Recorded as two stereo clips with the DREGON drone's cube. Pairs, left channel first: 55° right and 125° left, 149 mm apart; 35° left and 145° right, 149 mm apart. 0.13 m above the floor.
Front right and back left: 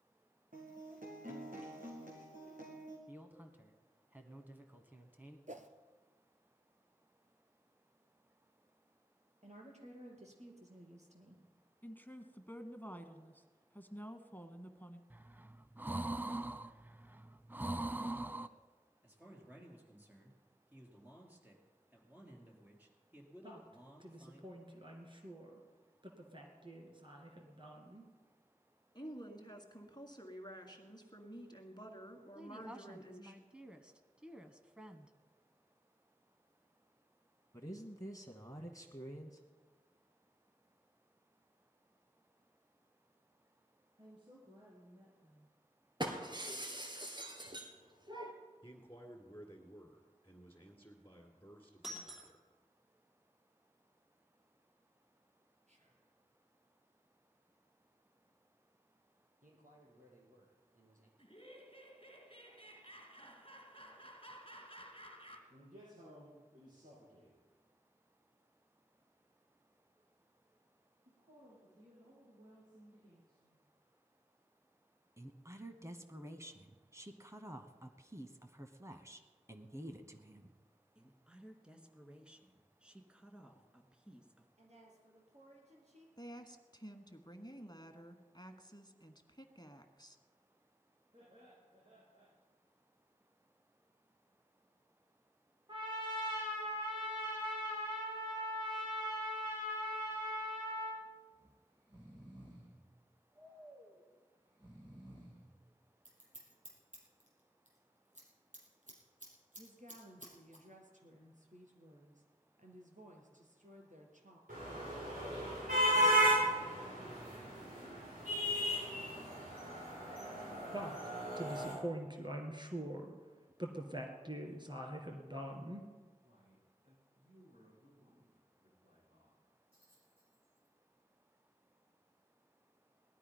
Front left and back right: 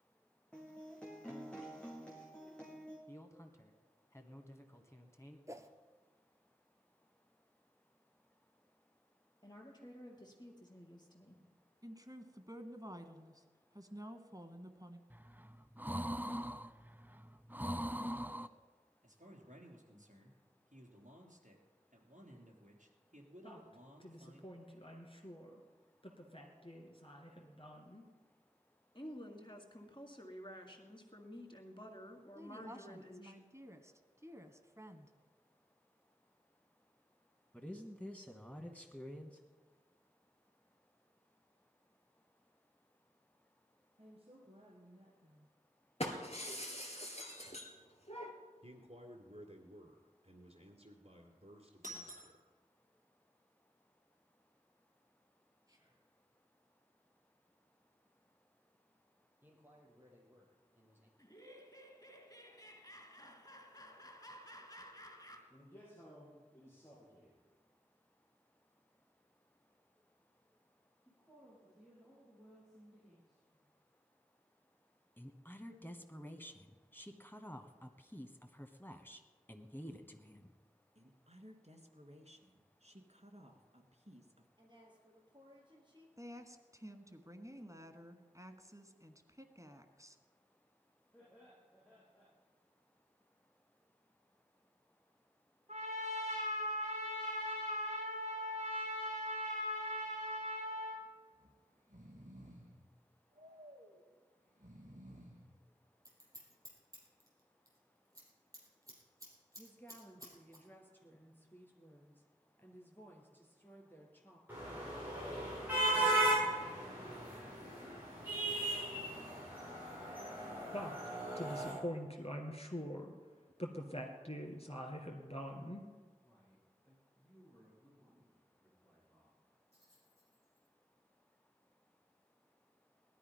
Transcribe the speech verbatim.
The old hunter had no difficulty in obtaining An arbitrator of disputes is no use to me. In truth, the burden of idleness has now fallen upon him. As far as writing was concerned, he used a long stick, at one end of which he had whittled a long Not to disappoint fine... you, I'm sure, but the fact is, I have none. England has compulsory rations for meat and butter, or Lady margarine and... is my dearest, dearest friend. But isn't this an odd experience? I am so glad we met them. He inquired where they were, and was answered by a burst of laughter. He inquired where they were, and was answered. When he gets home, it is suffocating. In utter desperation, she cut off a piece of her flesh and gave it to him. In utter desperation, she cut off a piece of... And as for the porridge and sheep? They asked him to bring a ladder, axes, and pickaxe. His gallantry addressed her in sweet words, and his voice destroyed their chop. Not to disappoint you, I'm sure, but the fact is, I have none.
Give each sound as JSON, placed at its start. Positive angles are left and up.
{"t": 0.5, "sound": "a guitar", "azimuth_deg": 115, "distance_m": 3.5}
{"t": 3.1, "sound": "a man speaking", "azimuth_deg": 70, "distance_m": 1.5}
{"t": 5.5, "sound": "a whoosh", "azimuth_deg": 145, "distance_m": 1.1}
{"t": 9.4, "sound": "a woman speaking", "azimuth_deg": 95, "distance_m": 3.5}
{"t": 11.8, "sound": "a woman speaking", "azimuth_deg": -120, "distance_m": 1.2}
{"t": 15.1, "sound": "breathing", "azimuth_deg": 170, "distance_m": 0.5}
{"t": 19.0, "sound": "a man speaking", "azimuth_deg": -160, "distance_m": 3.5}
{"t": 23.4, "sound": "a woman speaking", "azimuth_deg": 80, "distance_m": 3.0}
{"t": 28.9, "sound": "a woman speaking", "azimuth_deg": -10, "distance_m": 1.9}
{"t": 32.4, "sound": "a woman speaking", "azimuth_deg": -165, "distance_m": 1.0}
{"t": 37.5, "sound": "a man speaking", "azimuth_deg": -35, "distance_m": 1.2}
{"t": 44.0, "sound": "a woman speaking", "azimuth_deg": 175, "distance_m": 2.5}
{"t": 46.0, "sound": "breaking glass", "azimuth_deg": 70, "distance_m": 1.9}
{"t": 48.6, "sound": "a man speaking", "azimuth_deg": -125, "distance_m": 2.0}
{"t": 51.8, "sound": "breaking glass", "azimuth_deg": -150, "distance_m": 3.0}
{"t": 55.7, "sound": "whispering", "azimuth_deg": 150, "distance_m": 4.0}
{"t": 59.4, "sound": "a man speaking", "azimuth_deg": 140, "distance_m": 4.5}
{"t": 61.2, "sound": "laughter", "azimuth_deg": -20, "distance_m": 2.5}
{"t": 65.5, "sound": "a man speaking", "azimuth_deg": 105, "distance_m": 5.5}
{"t": 71.0, "sound": "a woman speaking", "azimuth_deg": 125, "distance_m": 6.5}
{"t": 75.2, "sound": "a woman speaking", "azimuth_deg": 90, "distance_m": 1.1}
{"t": 81.0, "sound": "a woman speaking", "azimuth_deg": -155, "distance_m": 2.0}
{"t": 84.6, "sound": "a woman speaking", "azimuth_deg": 160, "distance_m": 4.5}
{"t": 86.2, "sound": "a woman speaking", "azimuth_deg": -95, "distance_m": 1.3}
{"t": 91.1, "sound": "laughter", "azimuth_deg": 115, "distance_m": 9.0}
{"t": 95.7, "sound": "a trumpet", "azimuth_deg": 180, "distance_m": 4.5}
{"t": 101.3, "sound": "snoring", "azimuth_deg": -175, "distance_m": 4.0}
{"t": 106.0, "sound": "scissors", "azimuth_deg": 150, "distance_m": 4.0}
{"t": 109.6, "sound": "a woman speaking", "azimuth_deg": 110, "distance_m": 3.5}
{"t": 114.5, "sound": "a car horn", "azimuth_deg": 140, "distance_m": 8.5}
{"t": 120.7, "sound": "a woman speaking", "azimuth_deg": 70, "distance_m": 2.5}
{"t": 126.2, "sound": "a man speaking", "azimuth_deg": 120, "distance_m": 10.0}
{"t": 129.7, "sound": "a bell", "azimuth_deg": 170, "distance_m": 10.0}